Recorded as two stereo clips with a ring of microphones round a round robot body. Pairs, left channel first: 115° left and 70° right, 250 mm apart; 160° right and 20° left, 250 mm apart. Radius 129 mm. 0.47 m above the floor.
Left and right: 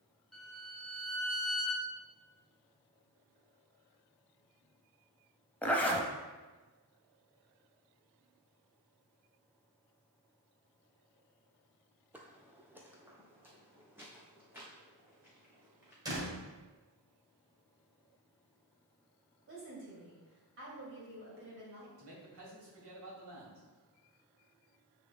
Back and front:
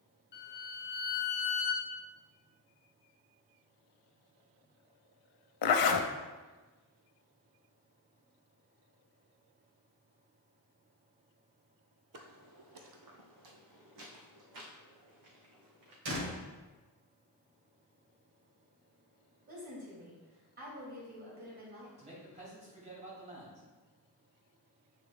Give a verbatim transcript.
Listen to me. I will give you a bit of advice. To make the peasants forget about the land.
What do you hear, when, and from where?
0.3 s a violin: 160° right, 1.3 m
5.6 s a zipper: 165° right, 0.6 m
12.1 s footsteps: 15° left, 0.6 m
16.1 s a door slam: 10° left, 1.8 m
19.5 s a woman speaking: 30° right, 2.5 m
22.0 s a man speaking: 40° right, 2.5 m